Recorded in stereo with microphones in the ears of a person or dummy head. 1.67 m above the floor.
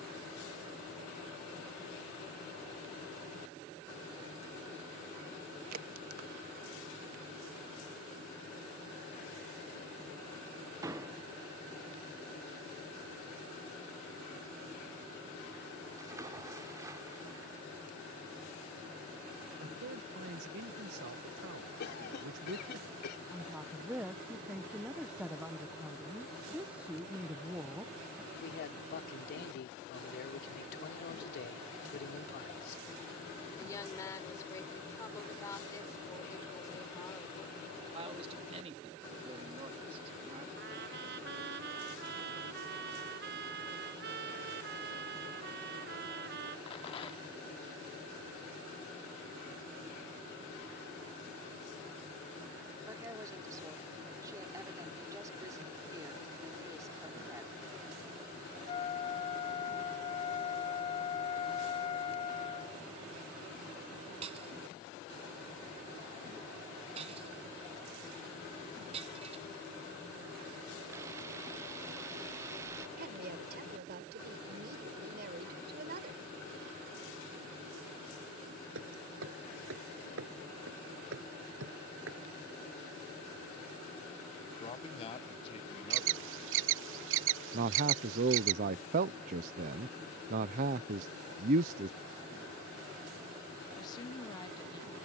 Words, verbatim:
This, he placed another set of underclothing, this suit made of wool. We had Buck and Dandy over there, which make twenty dollars a day, fitting new piles. The young man was greatly troubled about this, for it was a horrible. I always do anything for building Northwest. Her hair was in disorder. She had evidently just risen in fear and his of Bradley. Henrietta Temple about to be immediately married to another. Dropping that and taking another. Not half as old as I felt just then, not half as used as... We soon arrived at Eton.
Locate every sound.
5.7 s a crack: 45° right (ahead or behind)
10.8 s a door slam: 10° right (ahead or behind)
16.0 s a splash: 15° right (ahead or behind)
19.6 s a man speaking: 55° right (ahead or behind)
21.8 s a cough: 50° left (ahead or behind)
23.3 s a woman speaking: 5° right (ahead or behind)
28.3 s a man speaking: 65° left (ahead or behind)
33.6 s a woman speaking: 20° left (ahead or behind)
37.9 s a man speaking: 35° right (ahead or behind)
40.6 s a trumpet: 65° right (ahead or behind)
46.7 s a rattle: 30° left (ahead or behind)
52.9 s a woman speaking: 20° right (ahead or behind)
58.7 s a flute: 25° left (ahead or behind)
64.2 s breaking glass: 40° right (ahead or behind)
70.9 s a camera shutter: 10° right (ahead or behind)
73.0 s a woman speaking: 60° right (ahead or behind)
78.8 s hammering: 80° right
84.6 s a man speaking: 35° left (ahead or behind)
85.9 s an alarm: 75° right (ahead or behind)
87.5 s a man speaking: 40° right (ahead or behind)
93.8 s a woman speaking: 25° left (ahead or behind)